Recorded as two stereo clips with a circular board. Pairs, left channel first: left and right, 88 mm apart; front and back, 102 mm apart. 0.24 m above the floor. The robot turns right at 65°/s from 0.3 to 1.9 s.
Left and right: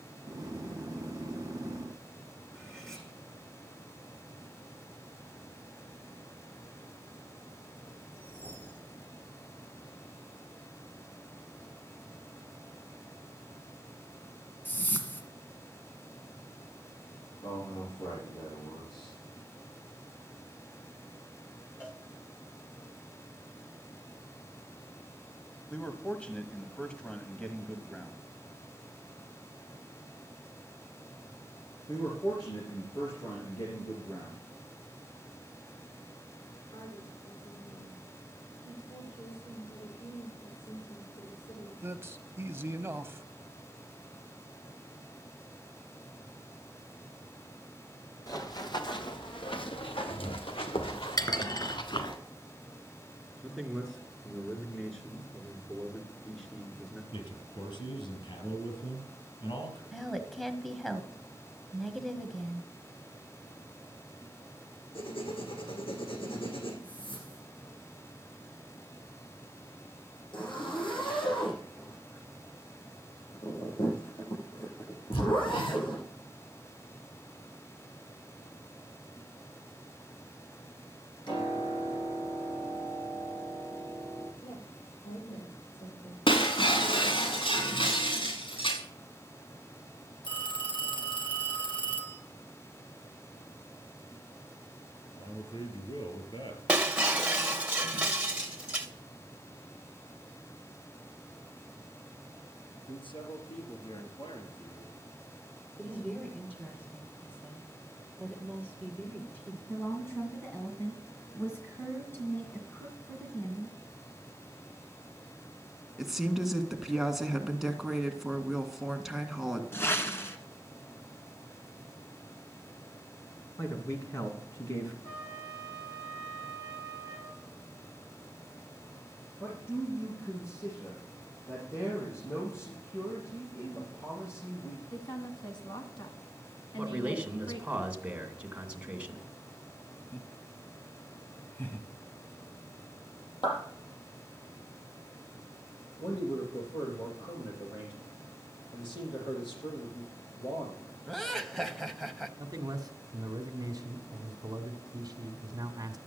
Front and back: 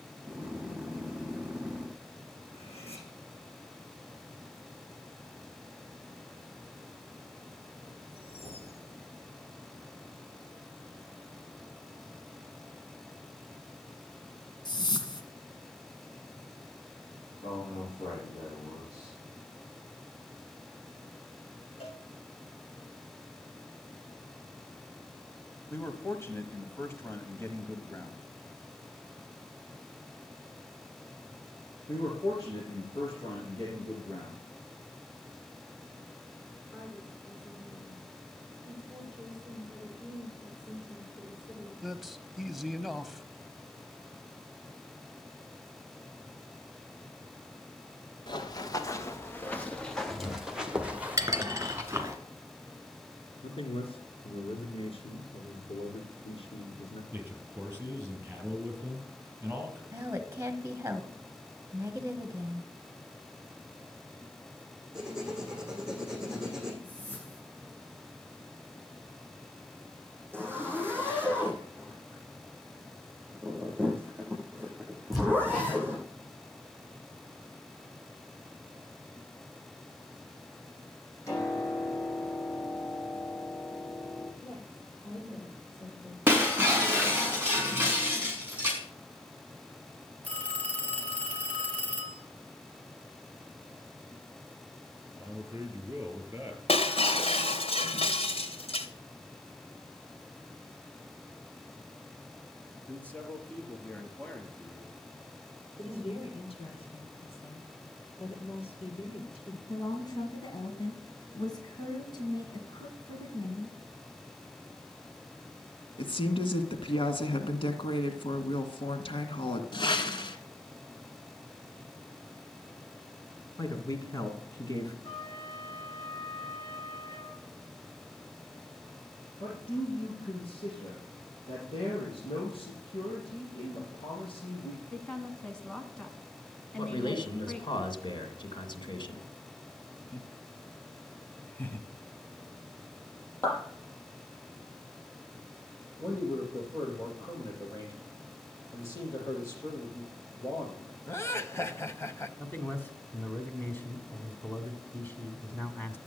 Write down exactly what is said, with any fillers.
Oh, how frightened I was. We were fortunate in the first run in getting good ground. We were fortunate in the first run in getting good ground. That's easy enough. Nothing less than the resignation of his beloved species does not take horses and cattle with him and all. Well, it can't be helped. Negative again. I'm afraid you will with that. There's several people here inquiring for you. It is very interesting, he said, but it must be reached. The long trunk of the elephant was curved to make a crook-footed man. It seemed as if the piazza had been decorated for a real Florentine holiday. Quite a weak help he gave. But do you consider that there is no security in the policy we... They found the place locked up. What relation does pause bear to concentration? Wendy would have preferred a more permanent arrangement, and it seemed to her that Spring would be wrong. Nothing less than the resignation of his beloved species is now asked.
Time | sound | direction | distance
2.5 | cutlery clinking | 10° left | 7 m
8.1 | a whoosh | 15° left | 5 m
14.7 | a whoosh | 25° left | 2 m
17.4 | a man speaking | 55° left | 7.5 m
21.8 | a cowbell | 20° left | 5 m
25.7 | a man speaking | 25° left | 1.2 m
31.9 | a man speaking | 55° left | 4.5 m
36.7 | a woman speaking | 100° left | 3.5 m
41.8 | a man speaking | 95° right | 1.0 m
48.3 | running footsteps | 45° left | 2.5 m
51.2 | dishes clattering | 125° left | 2 m
53.4 | a man speaking | 5° left | 3 m
57.1 | a man speaking | 110° left | 4.5 m
59.9 | a woman speaking | 175° left | 1.4 m
64.9 | writing | 95° left | 3.5 m
66.8 | a whoosh | 105° left | 8.5 m
70.3 | a zipper | 110° left | 9.5 m
75.1 | hammering | 90° left | 8 m
81.3 | a piano | 60° left | 9 m
84.4 | a woman speaking | 85° left | 9.5 m
86.3 | breaking glass | 110° left | 5.5 m
90.2 | a phone ringing | 75° left | 3 m
95.1 | a man speaking | 115° left | 4 m
96.7 | breaking glass | 10° right | 2.5 m
102.9 | a man speaking | 75° left | 3 m
105.8 | a woman speaking | 20° left | 6.5 m
109.7 | a woman speaking | 30° left | 2 m
116.0 | a woman speaking | 5° right | 2.0 m
119.7 | a whoosh | 30° left | 1.7 m
123.6 | a man speaking | 45° left | 3 m
125.0 | a trumpet | 55° left | 5 m
129.4 | a man speaking | 35° left | 6.5 m
134.9 | a woman speaking | 80° left | 2 m
136.8 | a man speaking | 15° right | 2.5 m
140.1 | laughter | 50° left | 1.1 m
143.4 | a clap | 65° left | 7.5 m
146.0 | a man speaking | 60° left | 6.5 m
151.1 | laughter | 10° left | 1.0 m
152.4 | a man speaking | 65° right | 1.6 m